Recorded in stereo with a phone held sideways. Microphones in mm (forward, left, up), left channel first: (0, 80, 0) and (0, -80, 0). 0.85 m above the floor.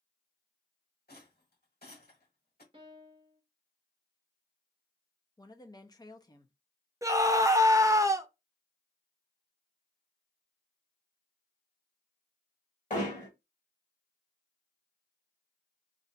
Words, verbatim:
One of the men trailed him. Ah!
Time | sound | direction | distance
1.1 | a rattle | 65° left (ahead or behind) | 1.3 m
2.7 | a piano | 30° right (ahead or behind) | 1.0 m
5.4 | a woman speaking | 25° left (ahead or behind) | 0.6 m
7.0 | a scream | 20° right (ahead or behind) | 0.5 m
12.9 | hammering | 45° left (ahead or behind) | 1.0 m